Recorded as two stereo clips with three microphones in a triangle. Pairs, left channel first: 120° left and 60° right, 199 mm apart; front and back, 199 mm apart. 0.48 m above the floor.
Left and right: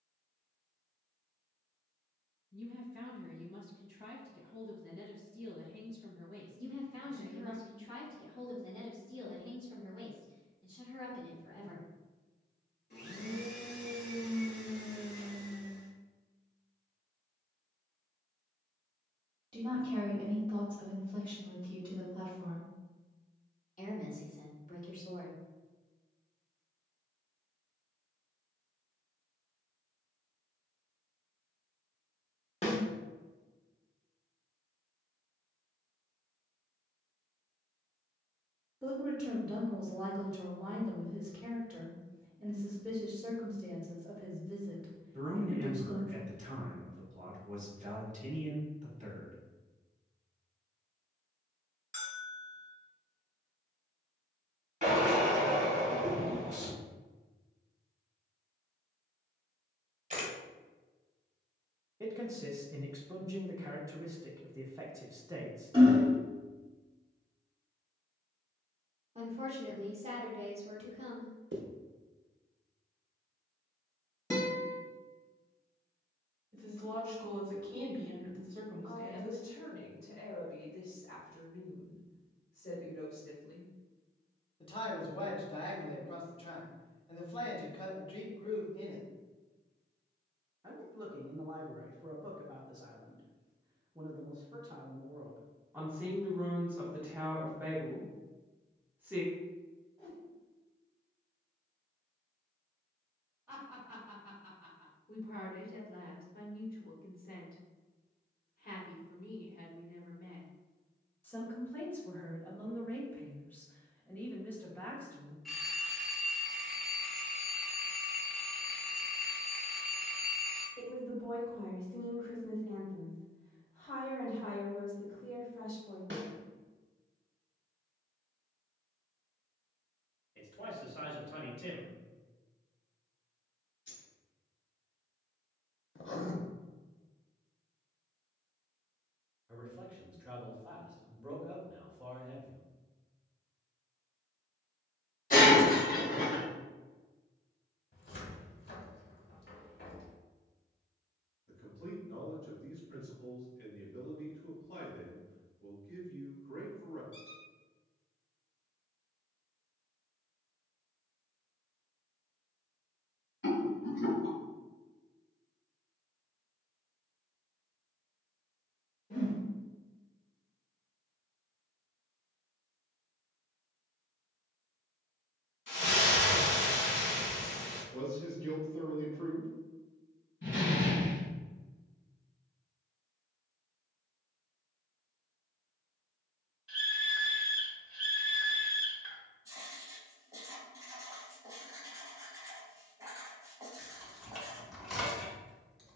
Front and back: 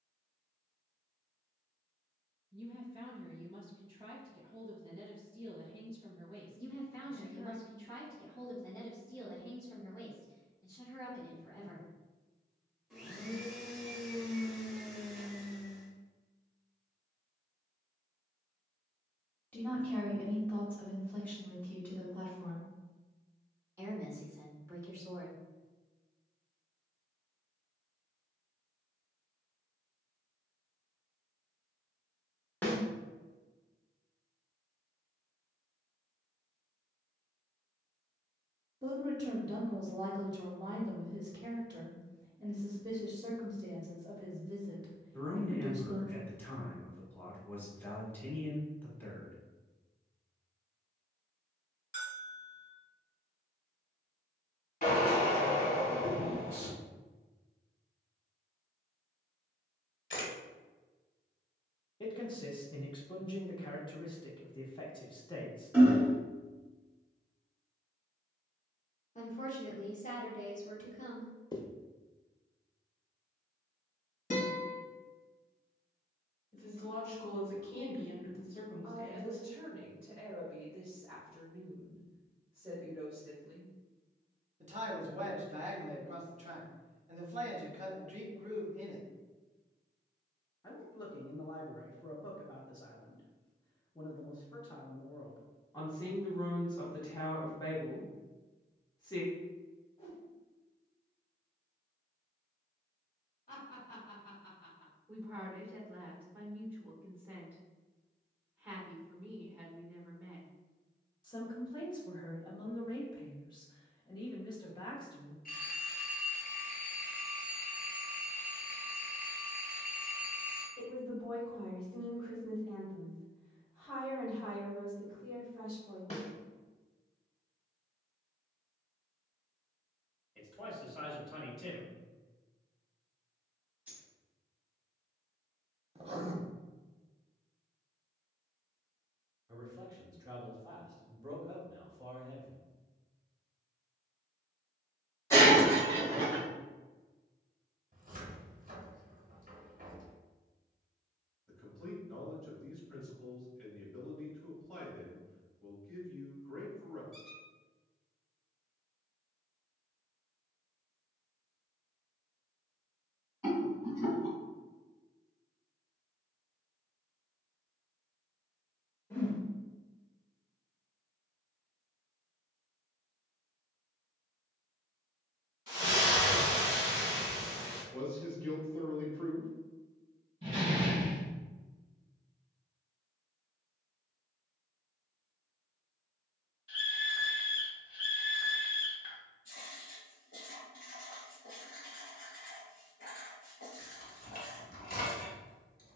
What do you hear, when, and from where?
2.5 s a woman speaking: 120° left, 1.9 m
6.5 s a woman speaking: 65° left, 1.4 m
12.9 s a blender: 95° left, 1.5 m
19.5 s a woman speaking: 70° right, 1.3 m
23.8 s a woman speaking: 110° left, 1.2 m
32.6 s a snare drum: 75° left, 1.1 m
38.8 s a woman speaking: 140° right, 0.9 m
45.1 s a man speaking: 75° right, 1.2 m
51.9 s a bell: 30° right, 1.0 m
54.8 s a drill: 25° right, 1.7 m
60.1 s a camera shutter: 10° right, 1.1 m
62.0 s a man speaking: 10° right, 0.7 m
65.7 s hammering: 105° right, 0.8 m
69.2 s a woman speaking: 25° right, 0.9 m
71.5 s a zipper: 70° right, 0.5 m
74.3 s a guitar: 45° left, 1.5 m
76.5 s a woman speaking: 25° right, 1.4 m
78.8 s a woman speaking: 100° left, 1.6 m
84.6 s a man speaking: 165° left, 0.9 m
90.6 s a man speaking: 30° right, 0.7 m
95.7 s a woman speaking: 5° left, 0.8 m
100.0 s a whoosh: 60° left, 1.9 m
103.5 s laughter: 20° left, 1.5 m
105.1 s a woman speaking: 105° left, 1.0 m
111.2 s a woman speaking: 45° left, 1.0 m
115.5 s a phone ringing: 30° left, 0.6 m
120.8 s a woman speaking: 60° left, 1.6 m
126.1 s a snare drum: 55° right, 0.9 m
130.3 s a man speaking: 90° left, 2.0 m
133.9 s a dropped coin: 100° left, 1.2 m
135.9 s writing: 125° left, 0.5 m
139.5 s a man speaking: 135° right, 1.0 m
145.3 s breaking glass: 75° left, 1.8 m
147.9 s a cupboard door: 135° left, 0.8 m
151.5 s a man speaking: 85° left, 1.9 m
157.1 s a squeak: 90° left, 1.0 m
163.4 s a rattle: 105° left, 2.0 m
169.1 s a whoosh: 75° left, 1.2 m
175.7 s a splash: 110° left, 1.9 m
177.9 s a man speaking: 65° left, 1.3 m
180.4 s a door slam: 120° left, 1.7 m
186.7 s a scream: 140° right, 0.9 m
189.4 s writing: 15° left, 1.1 m
193.8 s keys jangling: 30° left, 1.4 m